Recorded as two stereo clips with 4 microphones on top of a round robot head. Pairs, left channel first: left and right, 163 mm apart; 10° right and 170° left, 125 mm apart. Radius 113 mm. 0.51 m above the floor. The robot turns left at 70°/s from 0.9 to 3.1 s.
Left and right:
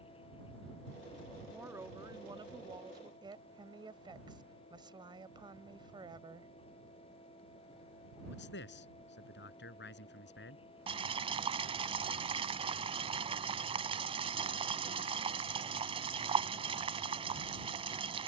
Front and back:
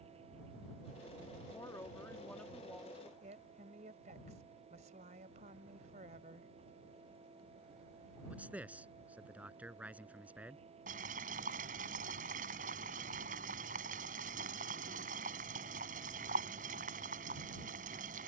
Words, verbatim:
Moreover, in one of the walls were it and the effects must lie upon me forever. What's this? Said the doctor, rising from his bed.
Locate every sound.
1.5 s a woman speaking: 15° right; by 3.1 s 130° right
3.2 s a woman speaking: 150° right
8.3 s a man speaking: 95° left
10.9 s boiling: 145° right